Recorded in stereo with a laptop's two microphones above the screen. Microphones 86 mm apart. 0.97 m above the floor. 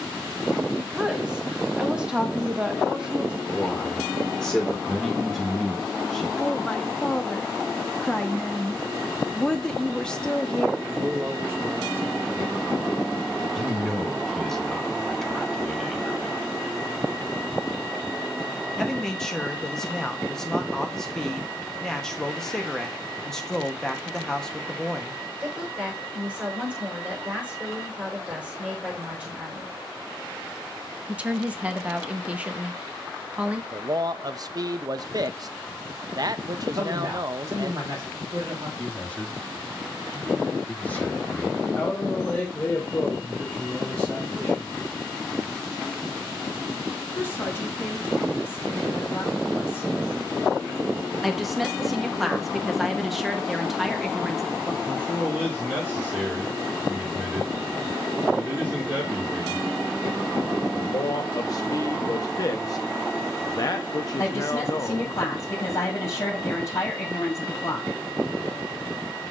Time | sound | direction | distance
0.7 | a woman speaking | 10° right (ahead or behind) | 1.1 m
3.5 | a man speaking | 5° left (ahead or behind) | 3.5 m
4.9 | a man speaking | 5° left (ahead or behind) | 0.9 m
6.4 | a woman speaking | 10° left (ahead or behind) | 1.1 m
10.8 | a man speaking | 25° right (ahead or behind) | 0.8 m
13.6 | a man speaking | 5° left (ahead or behind) | 1.1 m
18.8 | a man speaking | 5° left (ahead or behind) | 0.9 m
25.4 | a woman speaking | 15° right (ahead or behind) | 4.5 m
31.1 | a woman speaking | 15° right (ahead or behind) | 0.8 m
33.7 | a man speaking | 45° right (ahead or behind) | 0.6 m
36.7 | a man speaking | 35° right (ahead or behind) | 4 m
38.8 | a man speaking | 20° left (ahead or behind) | 2 m
41.8 | a man speaking | 15° left (ahead or behind) | 3 m
47.0 | a woman speaking | 25° left (ahead or behind) | 4.5 m
51.2 | a woman speaking | centre (ahead or behind) | 0.9 m
54.8 | a man speaking | 20° right (ahead or behind) | 4 m
60.7 | a man speaking | 45° left (ahead or behind) | 0.8 m
64.2 | a woman speaking | 35° left (ahead or behind) | 6 m